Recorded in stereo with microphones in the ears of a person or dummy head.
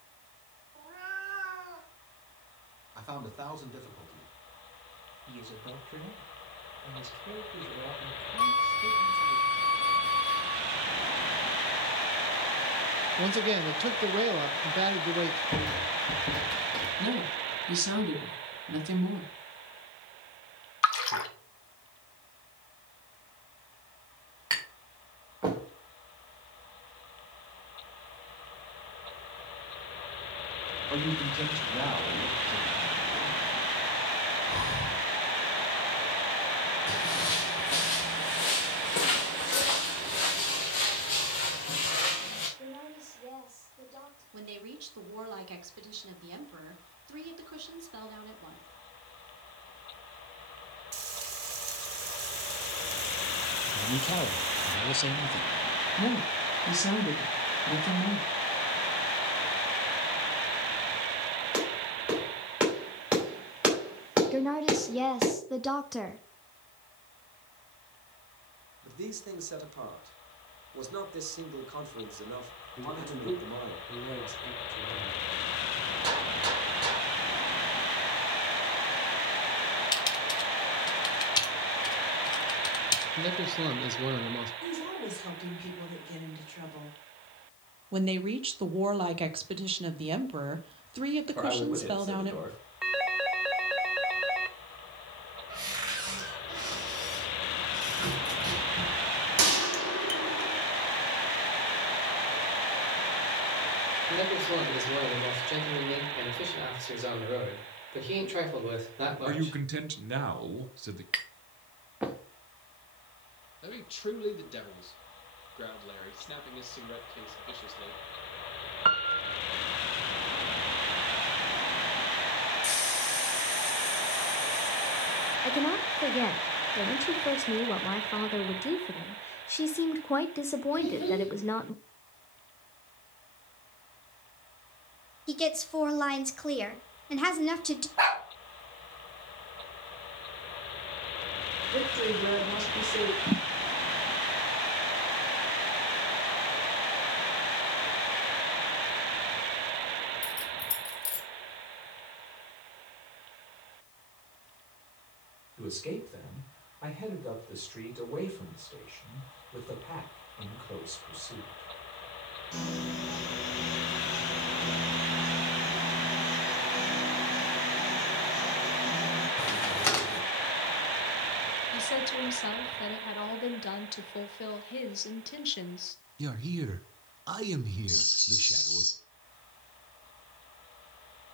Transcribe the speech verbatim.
I found a thousand difficulty. He is adulterate, and his characters are often constantly. Once again, it took the rail up and batted the wake. No, he sounded it. Nothing more. Are you content now? When they reached the warlike expedition of the Emperor, three of the cushions fell down at once. You coward. I will say nothing. No, he sounded it. Nothing more. Bernardus, yes, the doctor. But these things set apart. Was not this single conference enough to make them all? The legs ached to run. Leper Slum is one of the most... He's always helping people that get into trouble. When they reached the warlike expedition of the Emperor, three of the cushions fell down at... Leper Slum is one of the most gentlemanly and efficient officers on the road, but he ain't trifled with that much. Are you content now? Said the... That be truly the devil's, growled Larry, snapping his cigarette case viciously. I cannot forget that when she first knew what my father would do for them, she seemed quite disappointed that it was not... He gets four lines clear, and has enough to do... Victory bird must be safe. To escape them, I headed up the street away from the station, with the pack in close pursuit. He said to himself that it had all been done to fulfill his intentions. You're here. I am here, the shadow of...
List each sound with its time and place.
0.8 s a cat meowing: 25° right (ahead or behind), 0.9 m; by 1.9 s 60° right (ahead or behind), 1.7 m
3.0 s a man speaking: 20° right (ahead or behind), 3 m
5.3 s a man speaking: 35° right (ahead or behind), 2.5 m
8.4 s a flute: 60° left (ahead or behind), 0.7 m
13.2 s a man speaking: 35° right (ahead or behind), 0.8 m
15.5 s a rattle: centre (ahead or behind), 2.5 m
17.0 s a woman speaking: 75° right (ahead or behind), 1.6 m
20.8 s a splash: 70° left (ahead or behind), 0.9 m
24.5 s tapping: 20° right (ahead or behind), 2.5 m
30.9 s a man speaking: 10° right (ahead or behind), 2.5 m
34.5 s breathing: 40° left (ahead or behind), 0.8 m
36.9 s footsteps: 10° left (ahead or behind), 1.3 m; by 42.5 s 40° left (ahead or behind), 3 m
42.6 s a woman speaking: 15° right (ahead or behind), 3.5 m
44.3 s a woman speaking: 80° right, 1.8 m
50.9 s frying: 55° right (ahead or behind), 2.5 m
53.8 s a man speaking: 25° left (ahead or behind), 0.6 m
56.0 s a woman speaking: 15° left (ahead or behind), 1.6 m
61.5 s a clap: 5° right (ahead or behind), 4 m
64.3 s a woman speaking: centre (ahead or behind), 0.5 m
68.8 s a man speaking: 75° right (ahead or behind), 1.9 m
72.8 s a man speaking: 10° left (ahead or behind), 3 m
76.0 s a gunshot: 25° right (ahead or behind), 1.4 m
79.9 s typing on a keyboard: 20° left (ahead or behind), 0.9 m
83.2 s a man speaking: 25° right (ahead or behind), 0.7 m
84.6 s a woman speaking: 25° right (ahead or behind), 4.5 m
87.9 s a woman speaking: 30° right (ahead or behind), 0.8 m
91.3 s a man speaking: 5° right (ahead or behind), 5 m
92.8 s a phone ringing: centre (ahead or behind), 0.6 m
95.5 s a cupboard door: 20° right (ahead or behind), 2.5 m
99.4 s a gunshot: 65° right (ahead or behind), 2.0 m
104.1 s a man speaking: 40° right (ahead or behind), 3.5 m
109.2 s a man speaking: 55° right (ahead or behind), 1.1 m
111.1 s tapping: 5° right (ahead or behind), 1.1 m
113.6 s a man speaking: 30° left (ahead or behind), 1.8 m
118.8 s a piano: 30° right (ahead or behind), 0.6 m
122.6 s a hiss: 55° left (ahead or behind), 1.1 m
125.4 s a woman speaking: 15° left (ahead or behind), 0.7 m
130.7 s a child speaking: 40° left (ahead or behind), 3 m
135.3 s a woman speaking: centre (ahead or behind), 1.0 m
138.0 s a dog barking: 15° right (ahead or behind), 5 m
141.7 s a woman speaking: 40° right (ahead or behind), 5 m
143.3 s a thud: 15° right (ahead or behind), 0.5 m
150.2 s keys jangling: 55° left (ahead or behind), 1.8 m
155.6 s a man speaking: 10° right (ahead or behind), 5 m
162.5 s a piano: centre (ahead or behind), 4.5 m
169.4 s a crack: 15° left (ahead or behind), 1.5 m
171.7 s a woman speaking: 60° left (ahead or behind), 1.0 m
176.2 s a man speaking: 20° right (ahead or behind), 0.7 m
177.9 s a rattle: 5° left (ahead or behind), 0.7 m